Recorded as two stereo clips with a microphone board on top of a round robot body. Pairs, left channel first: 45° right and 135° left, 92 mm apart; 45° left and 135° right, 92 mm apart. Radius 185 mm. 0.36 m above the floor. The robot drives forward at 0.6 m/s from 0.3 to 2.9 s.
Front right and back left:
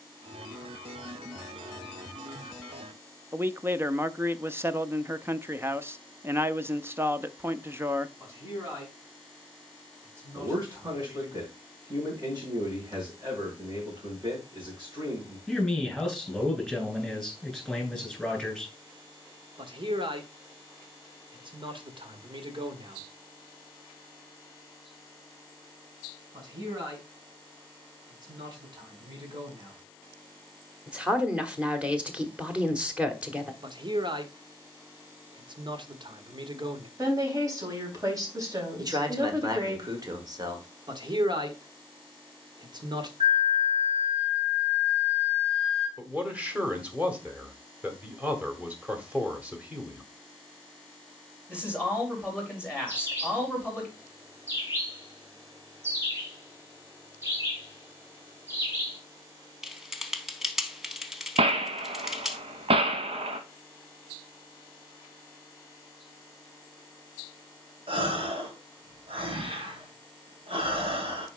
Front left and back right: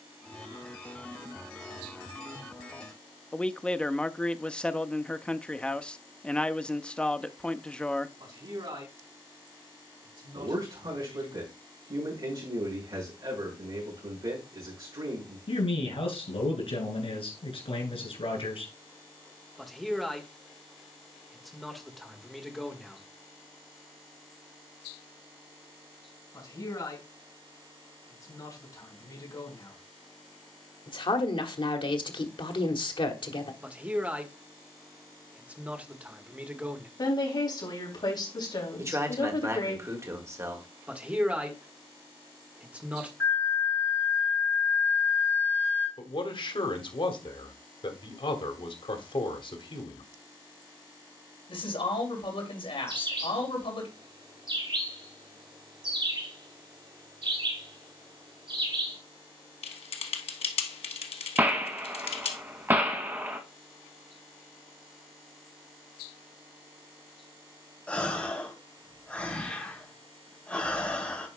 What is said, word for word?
A week later, Marguerite was settled in her country house, and I was installed at Point du Jour. The worst punishment that human ingenuity has ever been able to invent is extreme. Dear me, how slow the gentleman is, exclaimed Missus Rogers. But here I... It's not the time for me to go now. But here I... It's not the time for me to go now. It's hard enough nowadays to keep body and skirt together. But here I... It's not the time for me to go now. Then they hastily replaced the stones. He tried to let Bradley prove to himself. But here I... It's not... But what assurance was there that the other was Carthoris of Helium? This is all Republicans ask. All Republicans...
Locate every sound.
3.3 s a man speaking: 110° left, 0.9 m
8.2 s a man speaking: 165° right, 5 m
10.3 s a man speaking: 170° right, 4 m
15.5 s a man speaking: 40° left, 4 m
19.6 s a man speaking: 135° left, 2.0 m
26.3 s a man speaking: 95° left, 3.5 m
30.9 s a woman speaking: 55° left, 1.8 m
33.6 s a man speaking: 150° left, 1.4 m
37.0 s a woman speaking: 80° left, 4 m
38.8 s a man speaking: 170° left, 2 m
40.9 s a man speaking: 150° left, 2.0 m
43.2 s a flute: 110° left, 3.5 m
46.0 s a man speaking: 60° left, 2.5 m
51.5 s a man speaking: 60° left, 4.5 m
52.9 s a bird: 165° right, 6 m
59.6 s typing on a keyboard: 50° left, 0.6 m
61.4 s a gunshot: 155° left, 0.7 m
67.9 s a gasp: 120° left, 2.5 m